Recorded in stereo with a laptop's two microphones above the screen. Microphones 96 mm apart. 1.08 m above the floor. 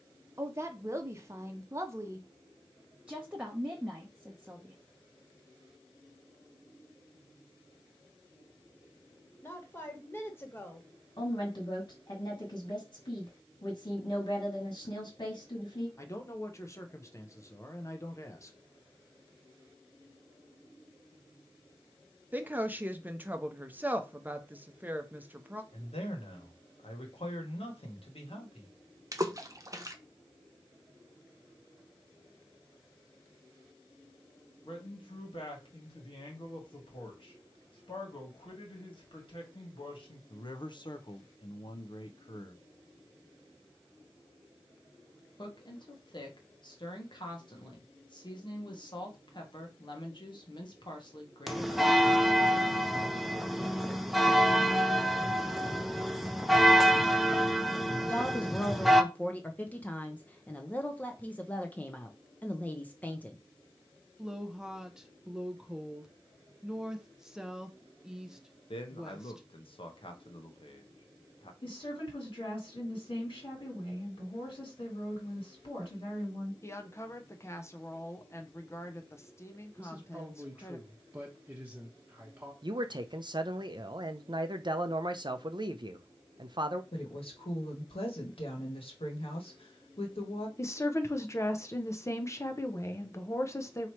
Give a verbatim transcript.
Oh, that will be fine. Lovely. Just about midnight, said Sylvia. Not five minutes ago. On went the boat at Netteke's best speed, which seemed no better than a snail's pace to the fleet. I don't know what your circumstances are, and I don't ask. Think how she has been troubled herself about this affair of Mister Pro. And there now, I require nothing to be happy. Breton drew back into the angle of the porch. Spargo quitted his protecting bush and the river circled in one great curve. Cook until thick, stirring constantly, seasoning with salt, pepper, lemon juice, minced parsley, grated. While was whirled around forty or fifty times, and a little flat piece of leather came out, and the ladies fainted. Blow hot, blow cold, north, south, east, then west. I looked and saw Captain Littlepage. Captain. His servant was dressed in the same shabby way, and the horses they rode were the sport of everyone. He uncovered the casserole and regarded the steaming this contents. This is probably true, but it isn't hypothesis. You were taken suddenly ill, and neither Della nor myself would leave you. And Father... But it was cool and pleasant down in the spring house, with the walk... His servant was dressed in the same shabby way, and the horses they...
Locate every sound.
0.4 s a woman speaking: 30° right (ahead or behind), 0.9 m
3.1 s a woman speaking: 10° right (ahead or behind), 0.9 m
9.4 s a woman speaking: 25° left (ahead or behind), 1.4 m
11.2 s a woman speaking: 55° left (ahead or behind), 2 m
16.0 s a man speaking: 30° left (ahead or behind), 0.7 m
22.3 s a woman speaking: 20° right (ahead or behind), 0.7 m
25.7 s a man speaking: 85° left, 1.3 m
29.1 s a splash: 35° right (ahead or behind), 0.5 m
34.6 s a man speaking: 60° left (ahead or behind), 1.7 m
40.3 s a man speaking: 50° left (ahead or behind), 0.7 m
45.4 s a woman speaking: 55° left (ahead or behind), 1.1 m
51.5 s a bell: centre (ahead or behind), 0.6 m
58.0 s a woman speaking: 15° left (ahead or behind), 0.7 m
64.2 s a woman speaking: 5° right (ahead or behind), 0.5 m
68.7 s a man speaking: 65° left (ahead or behind), 0.9 m
71.6 s a woman speaking: 60° left (ahead or behind), 2.0 m
76.6 s a woman speaking: 30° left (ahead or behind), 0.7 m
79.8 s a man speaking: 15° right (ahead or behind), 1.1 m
82.6 s a man speaking: 50° right (ahead or behind), 0.5 m
86.9 s a woman speaking: 70° left (ahead or behind), 1.5 m
90.6 s a woman speaking: 30° left (ahead or behind), 0.6 m